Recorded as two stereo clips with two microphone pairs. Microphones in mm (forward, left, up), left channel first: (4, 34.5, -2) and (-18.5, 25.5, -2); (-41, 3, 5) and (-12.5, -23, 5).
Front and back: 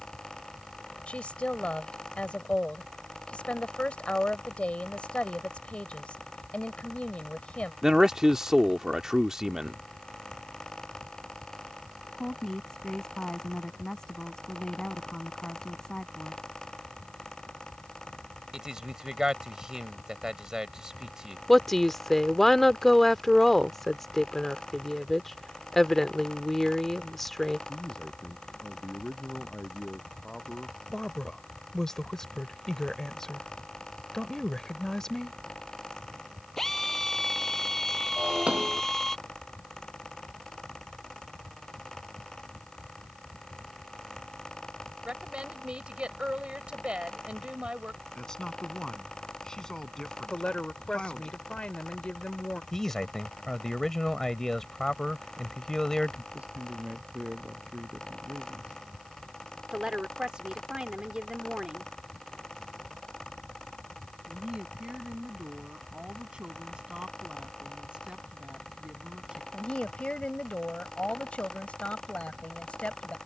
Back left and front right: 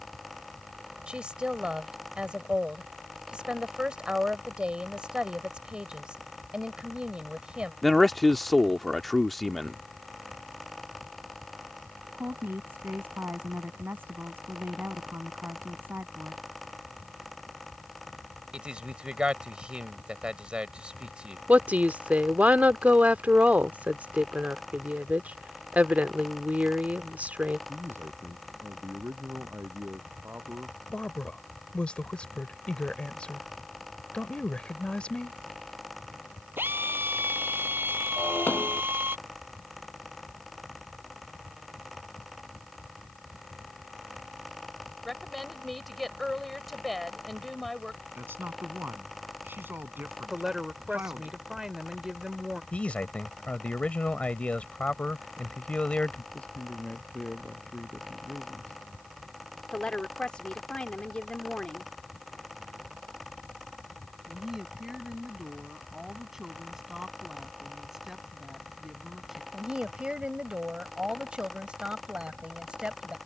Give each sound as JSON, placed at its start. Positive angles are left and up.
{"t": 1.1, "sound": "a woman speaking", "azimuth_deg": 15}
{"t": 7.8, "sound": "a man speaking", "azimuth_deg": -140}
{"t": 12.2, "sound": "a woman speaking", "azimuth_deg": -40}
{"t": 18.5, "sound": "a man speaking", "azimuth_deg": -105}
{"t": 21.5, "sound": "a woman speaking", "azimuth_deg": -55}
{"t": 27.7, "sound": "a man speaking", "azimuth_deg": -35}
{"t": 30.9, "sound": "a woman speaking", "azimuth_deg": 85}
{"t": 36.6, "sound": "a drill", "azimuth_deg": -55}
{"t": 38.2, "sound": "breaking glass", "azimuth_deg": 170}
{"t": 45.0, "sound": "a woman speaking", "azimuth_deg": -135}
{"t": 48.1, "sound": "a man speaking", "azimuth_deg": -45}
{"t": 50.3, "sound": "a woman speaking", "azimuth_deg": 35}
{"t": 52.7, "sound": "a man speaking", "azimuth_deg": 90}
{"t": 56.3, "sound": "a man speaking", "azimuth_deg": -170}
{"t": 59.7, "sound": "a woman speaking", "azimuth_deg": 180}
{"t": 64.3, "sound": "a woman speaking", "azimuth_deg": -120}
{"t": 69.5, "sound": "a woman speaking", "azimuth_deg": 15}